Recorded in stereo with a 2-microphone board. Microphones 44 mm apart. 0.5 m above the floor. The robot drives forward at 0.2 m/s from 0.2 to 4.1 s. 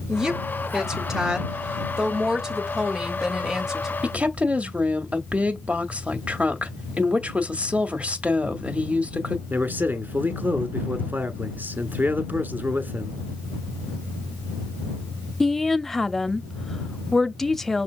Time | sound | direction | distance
0.1 | a woman speaking | 10° right (ahead or behind) | 2.0 m
4.0 | a woman speaking | 30° right (ahead or behind) | 2.0 m
9.5 | a man speaking | 45° right (ahead or behind) | 1.5 m
15.4 | a woman speaking | 5° left (ahead or behind) | 0.7 m